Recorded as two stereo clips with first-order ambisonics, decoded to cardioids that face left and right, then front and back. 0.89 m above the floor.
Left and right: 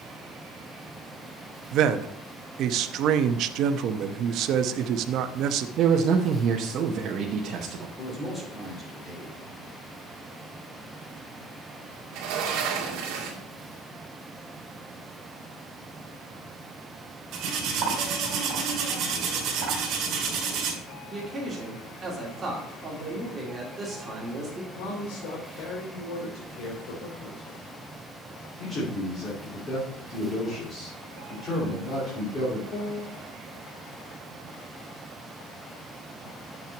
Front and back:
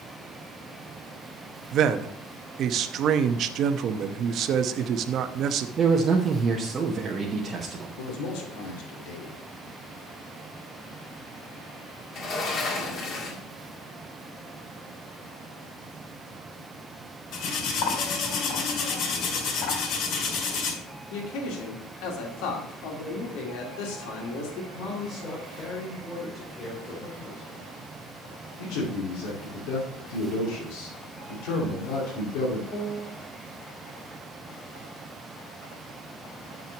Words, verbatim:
Then, a strange gentleman who says it is not necessary. There was nothing here so very detestable. I was most surprised with Dave. The occasion, as I thought, of the meeting at this time was the Comstock carrying orders here for the hunt. Each of these, after the death of Theodosius, determined not to be governed.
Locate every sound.
1.7 s a man speaking: 130° right, 0.7 m
5.8 s a man speaking: 120° right, 0.9 m
8.0 s a man speaking: 5° left, 2.5 m
12.1 s a sliding door: 60° right, 1.7 m
17.3 s cutlery clinking: 45° right, 2.0 m
21.1 s a man speaking: 15° right, 2.5 m
24.7 s a woman speaking: 70° left, 3 m
28.6 s a man speaking: 25° left, 3 m
32.7 s a piano: 25° left, 5.5 m